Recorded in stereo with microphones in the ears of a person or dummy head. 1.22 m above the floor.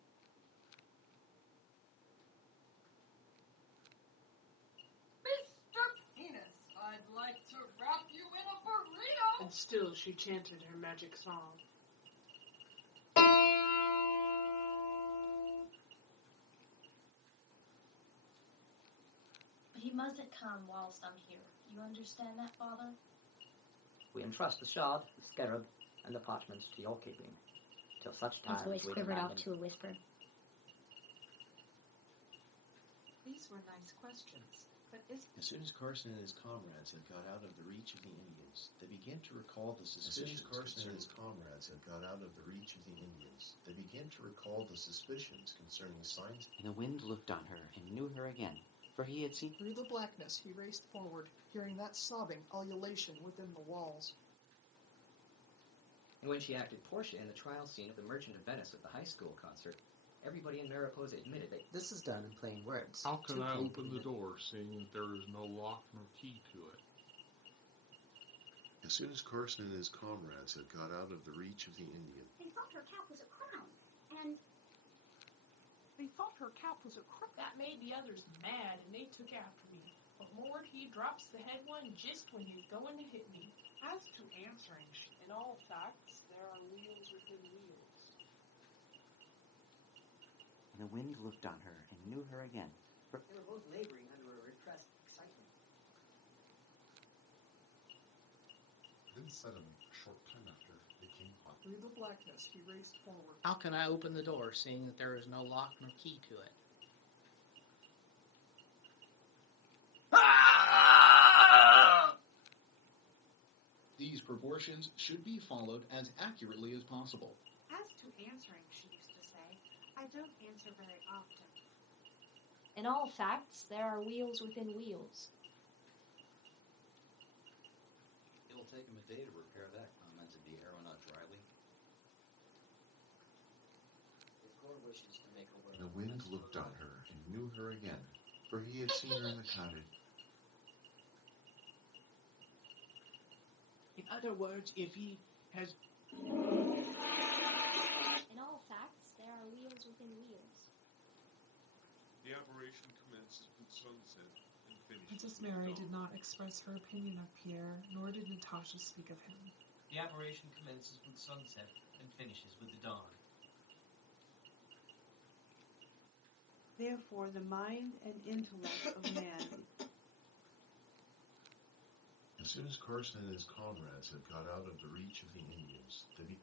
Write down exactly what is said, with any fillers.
Mister Penis, I'd like to wrap you in a burrito. And still she chanted her magic song. He mustn't come whilst I'm here. You understand that, Father? We entrust the shard, the scarab, and the parchments to your keeping, till such time as we demand quivered off to a whisper. These were nice questions, but is... As soon as Carson and his comrades had got out of the reach of the Indians, they began to recall the suspicions... As soon as Carson and his comrades had got out of the reach of the Indians, they began to recall the suspicions concerning signs... And the wind looked on her and knew her again. For he had seen... Through the blackness he raced forward, hearing that sobbing ululation within the walls. And when she acted Portia in the trial scene of The Merchant of Venice at the high school concert, everybody in Mariposa admitted that... This is done in plain words. How can I open the door, seeing that there is no lock nor key to it? As soon as Carson and his comrades had got out of the reach of the Indian... They thought her cap was a crown, and... They thought her cap was a crook. That made the others mad, and they took after me. But Lord, he drops the head one just when he's going to hit me. As to answering, in all facts, there are wheels within wheels. And the wind looked on her and knew her again. For they were both laboring under a repressed excitement. Then suddenly, a short time after, they came up. Through the blackness, he raced forward. How can I open the door, seeing that there is no lock nor key to it? Ah! These proportions should be followed as accurately as possible. As to answering, she used to say, I don't answer very often. In all facts, there are wheels within wheels. It'll take him a day to repair that, commented the aeronaut dryly. Wishes to make her the wind looked on her and knew her again, for he had seen her in the cottage. In other words, if he has... In all facts, there are wheels within wheels. The operation commenced with sunset and finished. Princess Mary did not express her opinion of Pierre, nor did Natasha speak of him. The operation commences with sunset and finishes with the dawn. Therefore, the mind and intellect of man. As soon as Carson and his comrades had got out of the reach of the Indians, they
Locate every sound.
5.2 s a shout: 25° right (ahead or behind), 0.6 m; by 9.5 s 70° left (ahead or behind), 2.5 m
9.4 s a woman speaking: 55° left (ahead or behind), 1.9 m
13.2 s a piano: 45° left (ahead or behind), 2.5 m
19.7 s a woman speaking: 60° left (ahead or behind), 2.5 m
24.1 s a man speaking: 20° left (ahead or behind), 1.1 m
28.5 s a woman speaking: 15° left (ahead or behind), 1.0 m
33.2 s a woman speaking: centre (ahead or behind), 1.7 m
35.4 s a man speaking: 40° left (ahead or behind), 1.2 m
40.0 s a man speaking: 15° right (ahead or behind), 1.4 m
46.6 s a man speaking: 20° left (ahead or behind), 0.7 m
49.6 s a woman speaking: 25° left (ahead or behind), 0.9 m
56.2 s a man speaking: 80° left, 0.8 m
61.7 s a man speaking: 10° right (ahead or behind), 0.6 m
63.0 s a man speaking: centre (ahead or behind), 0.5 m
68.8 s a man speaking: 55° right (ahead or behind), 0.8 m
72.4 s a woman speaking: 10° right (ahead or behind), 1.4 m
76.0 s a woman speaking: 40° left (ahead or behind), 0.6 m
77.4 s a woman speaking: 75° left (ahead or behind), 1.9 m
83.8 s a woman speaking: 35° left (ahead or behind), 1.7 m
85.2 s a woman speaking: 25° left (ahead or behind), 1.5 m
90.7 s a man speaking: 10° left (ahead or behind), 0.5 m
93.3 s a man speaking: 45° left (ahead or behind), 2.5 m
99.1 s a man speaking: 70° left (ahead or behind), 3 m
101.6 s a woman speaking: 10° right (ahead or behind), 1.3 m
103.4 s a man speaking: 60° left (ahead or behind), 0.8 m
110.1 s a scream: 60° left (ahead or behind), 0.8 m
114.0 s a man speaking: 35° left (ahead or behind), 1.2 m
117.7 s a woman speaking: 45° left (ahead or behind), 1.2 m
122.8 s a woman speaking: 15° left (ahead or behind), 0.9 m
128.5 s a man speaking: 45° left (ahead or behind), 1.3 m
134.4 s a man speaking: 40° left (ahead or behind), 2 m
135.7 s a man speaking: 15° right (ahead or behind), 1.3 m
138.9 s a giggle: 60° right (ahead or behind), 1.1 m
144.0 s a man speaking: 40° left (ahead or behind), 1.0 m
146.1 s a toilet flushing: 5° left (ahead or behind), 0.7 m
148.3 s a woman speaking: 25° right (ahead or behind), 0.5 m
152.2 s a man speaking: 55° left (ahead or behind), 1.1 m
155.1 s a woman speaking: 80° right, 0.7 m
159.9 s a man speaking: 70° left (ahead or behind), 3 m
166.8 s a woman speaking: 40° left (ahead or behind), 1.0 m
168.6 s a cough: 65° left (ahead or behind), 1.1 m
172.4 s a man speaking: 65° left (ahead or behind), 3 m